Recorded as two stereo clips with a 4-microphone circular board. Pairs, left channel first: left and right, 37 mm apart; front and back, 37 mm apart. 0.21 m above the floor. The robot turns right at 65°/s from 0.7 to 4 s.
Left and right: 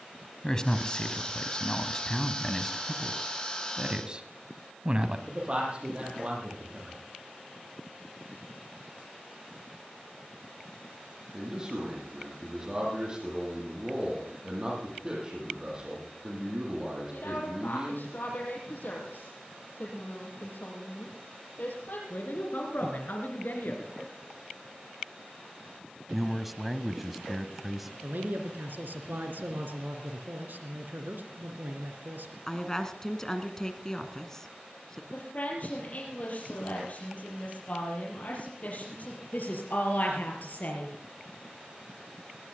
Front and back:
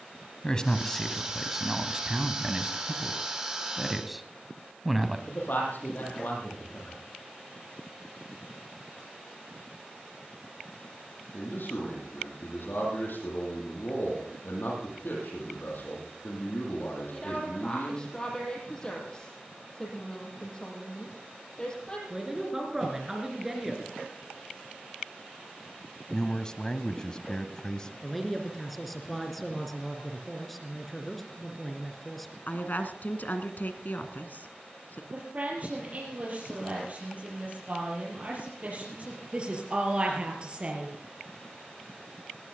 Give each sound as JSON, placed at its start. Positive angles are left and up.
{"t": 0.4, "sound": "a man speaking", "azimuth_deg": 45, "distance_m": 1.3}
{"t": 5.3, "sound": "a man speaking", "azimuth_deg": -35, "distance_m": 7.5}
{"t": 11.3, "sound": "a man speaking", "azimuth_deg": -25, "distance_m": 7.5}
{"t": 17.1, "sound": "a woman speaking", "azimuth_deg": 65, "distance_m": 7.0}
{"t": 22.1, "sound": "a man speaking", "azimuth_deg": 100, "distance_m": 3.5}
{"t": 26.1, "sound": "a man speaking", "azimuth_deg": -10, "distance_m": 1.0}
{"t": 28.0, "sound": "a man speaking", "azimuth_deg": -85, "distance_m": 2.5}
{"t": 32.5, "sound": "a woman speaking", "azimuth_deg": 20, "distance_m": 1.9}
{"t": 35.1, "sound": "a woman speaking", "azimuth_deg": 130, "distance_m": 4.5}
{"t": 39.3, "sound": "a woman speaking", "azimuth_deg": 120, "distance_m": 4.5}